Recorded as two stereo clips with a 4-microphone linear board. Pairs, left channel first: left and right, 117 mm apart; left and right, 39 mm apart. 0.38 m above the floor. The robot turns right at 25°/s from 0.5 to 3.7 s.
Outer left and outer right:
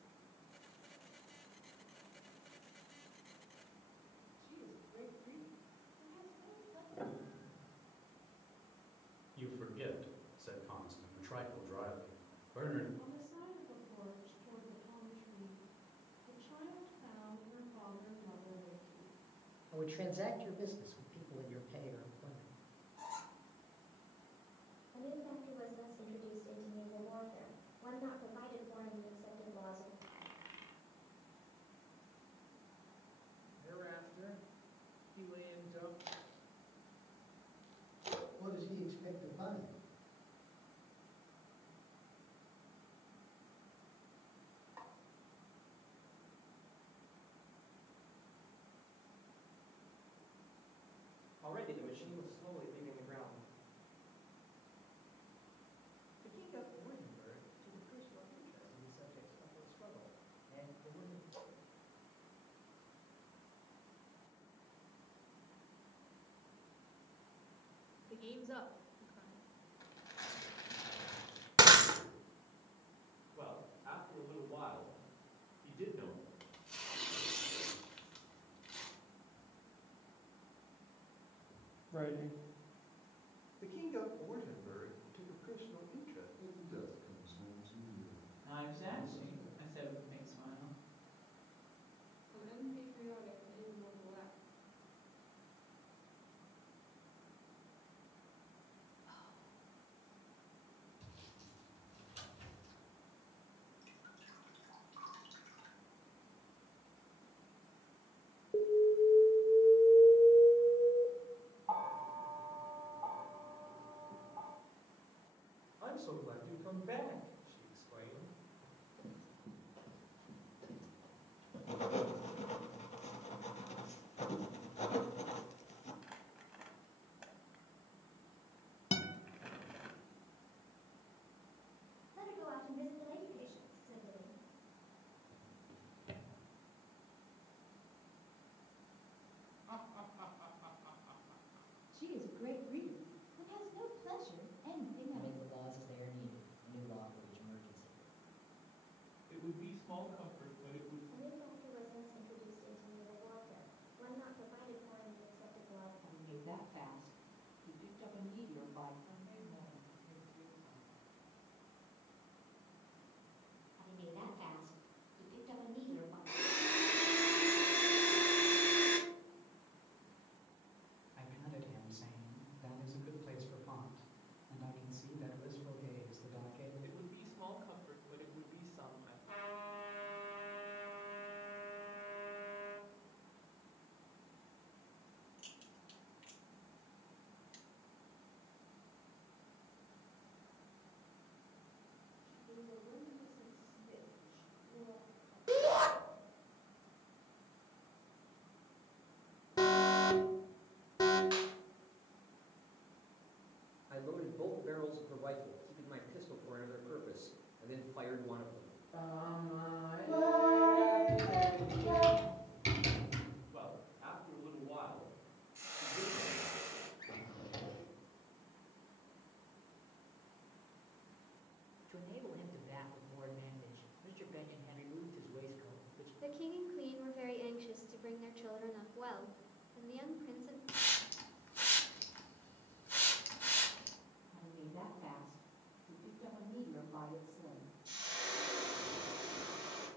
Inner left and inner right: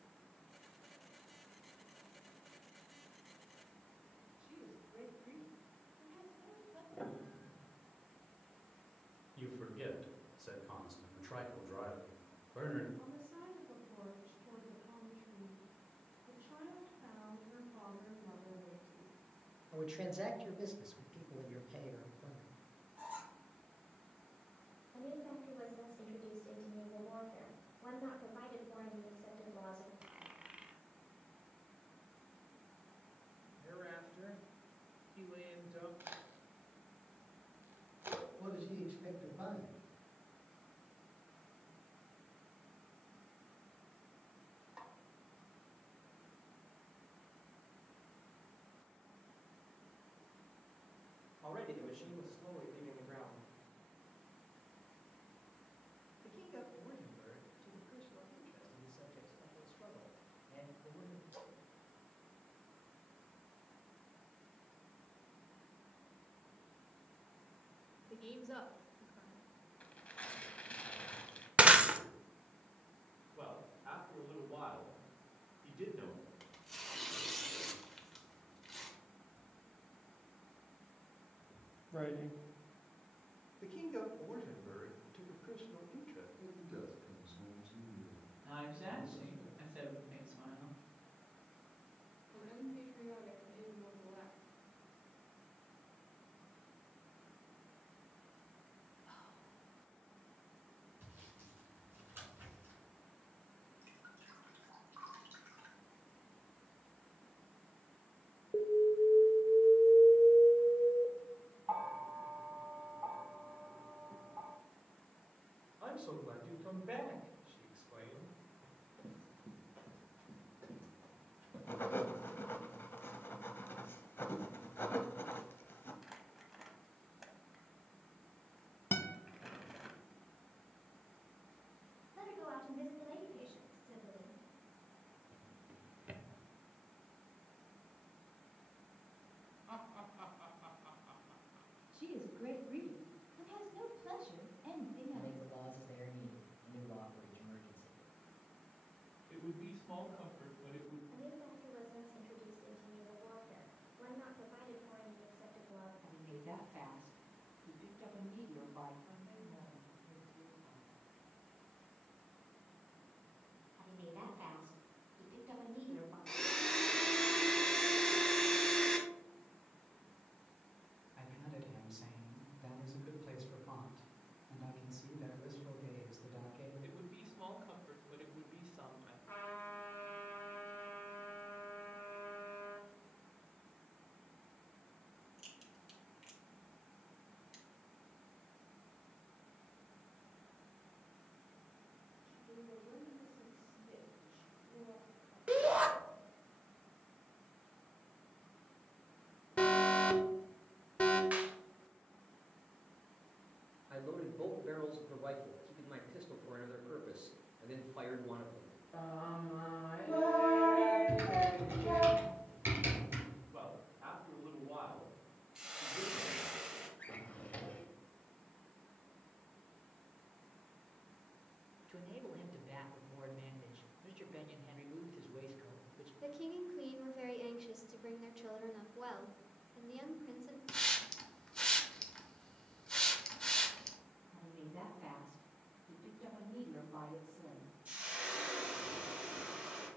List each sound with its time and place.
4.4 s a woman speaking: 25° right (ahead or behind), 1.5 m
6.9 s a piano: 10° left (ahead or behind), 0.5 m
9.4 s a man speaking: 5° right (ahead or behind), 1.4 m
13.0 s a woman speaking: 50° right (ahead or behind), 3 m
19.7 s a man speaking: 15° right (ahead or behind), 1.1 m
23.0 s a squeak: 45° right (ahead or behind), 3.5 m
24.9 s a woman speaking: 25° left (ahead or behind), 1.5 m
30.0 s a dropped coin: 30° right (ahead or behind), 0.6 m
33.6 s a woman speaking: 30° right (ahead or behind), 1.0 m
36.0 s a crack: 70° right (ahead or behind), 0.7 m
38.4 s a man speaking: 35° right (ahead or behind), 3 m
44.8 s a snare drum: 20° right (ahead or behind), 0.9 m
51.4 s a man speaking: 10° right (ahead or behind), 1.9 m
56.2 s a man speaking: 20° left (ahead or behind), 1.4 m
61.3 s a splash: 50° right (ahead or behind), 2.5 m
68.1 s a woman speaking: 5° left (ahead or behind), 0.9 m
69.8 s tearing paper: 35° left (ahead or behind), 0.7 m
71.6 s breaking glass: 35° right (ahead or behind), 0.5 m
73.4 s a man speaking: 25° right (ahead or behind), 1.5 m
76.3 s tearing paper: 5° left (ahead or behind), 0.8 m
79.4 s writing: 20° left (ahead or behind), 0.7 m
83.6 s a man speaking: 20° left (ahead or behind), 1.2 m
86.4 s a man speaking: 30° right (ahead or behind), 2.5 m
88.4 s a woman speaking: 30° right (ahead or behind), 3 m
92.3 s a woman speaking: centre (ahead or behind), 1.5 m
99.1 s whispering: 30° left (ahead or behind), 1.2 m
101.0 s sawing: 75° right (ahead or behind), 3 m
103.8 s dripping: 75° right (ahead or behind), 2.5 m
108.5 s an alarm: 40° left (ahead or behind), 0.6 m
111.7 s a bell: 40° right (ahead or behind), 1.1 m
115.8 s a man speaking: 30° right (ahead or behind), 1.9 m
118.6 s running footsteps: 35° right (ahead or behind), 2.0 m; by 122.5 s 65° right (ahead or behind), 4 m
121.7 s writing: 75° left (ahead or behind), 0.5 m
126.0 s crumpling: 10° right (ahead or behind), 0.9 m
128.9 s a guitar: 70° left (ahead or behind), 0.5 m
132.2 s a woman speaking: 30° right (ahead or behind), 3.5 m
135.3 s a drawer: 45° right (ahead or behind), 0.7 m
139.7 s laughter: 30° right (ahead or behind), 1.2 m
141.9 s a woman speaking: 35° right (ahead or behind), 2 m
145.1 s a man speaking: 55° left (ahead or behind), 1.5 m
149.3 s a woman speaking: centre (ahead or behind), 2.5 m
151.1 s a woman speaking: 30° right (ahead or behind), 0.9 m
156.0 s a woman speaking: 45° right (ahead or behind), 3 m
159.0 s a woman speaking: 65° right (ahead or behind), 2.5 m
163.8 s a woman speaking: 60° right (ahead or behind), 2.5 m
166.3 s a blender: 15° left (ahead or behind), 0.9 m
171.2 s a man speaking: 10° right (ahead or behind), 2.5 m
176.8 s a woman speaking: 25° right (ahead or behind), 1.0 m
179.3 s a trumpet: 80° left, 1.5 m
185.4 s a crack: 15° right (ahead or behind), 2 m
192.2 s a woman speaking: 15° right (ahead or behind), 3 m
195.5 s a shout: 35° right (ahead or behind), 1.1 m
199.6 s an alarm: 35° left (ahead or behind), 0.6 m
201.3 s a clap: 45° right (ahead or behind), 0.9 m
203.9 s a man speaking: 25° right (ahead or behind), 0.9 m
208.9 s singing: 35° left (ahead or behind), 2.0 m
211.1 s typing on a keyboard: 75° right (ahead or behind), 2.5 m
213.5 s a man speaking: 70° right (ahead or behind), 2.5 m
215.6 s a hiss: 20° right (ahead or behind), 1.2 m
217.0 s a drawer: 40° left (ahead or behind), 0.6 m
221.9 s a man speaking: 25° right (ahead or behind), 0.9 m
226.2 s a woman speaking: 10° right (ahead or behind), 0.8 m
230.7 s a hiss: 20° left (ahead or behind), 0.8 m
234.3 s a woman speaking: 40° right (ahead or behind), 3.5 m
237.8 s frying: 40° right (ahead or behind), 2.5 m